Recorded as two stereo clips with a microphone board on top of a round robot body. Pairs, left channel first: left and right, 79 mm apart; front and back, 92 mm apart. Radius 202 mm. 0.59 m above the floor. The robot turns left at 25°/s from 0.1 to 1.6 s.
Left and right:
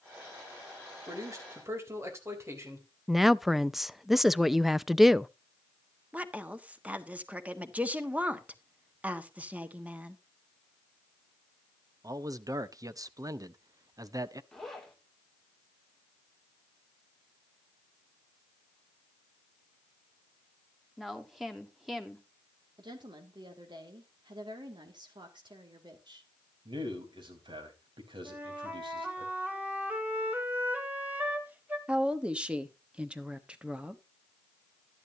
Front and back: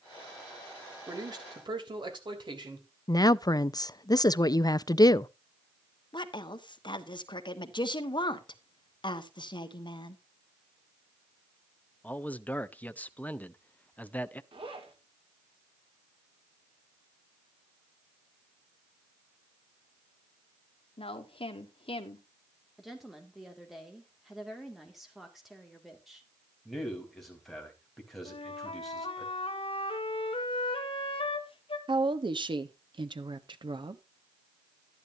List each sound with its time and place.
1.1 s a man speaking: 135° right, 3.5 m; by 2.9 s 145° right, 3.5 m
3.1 s a woman speaking: 5° right, 0.6 m
6.1 s a woman speaking: 20° right, 1.6 m
12.0 s a man speaking: 70° right, 0.9 m
14.5 s a zipper: 175° left, 2.5 m
21.0 s a woman speaking: straight ahead, 1.9 m
22.8 s a woman speaking: 90° right, 2.5 m
26.6 s a man speaking: 90° right, 4 m
28.2 s a flute: 20° right, 1.9 m
31.9 s a woman speaking: 165° right, 1.2 m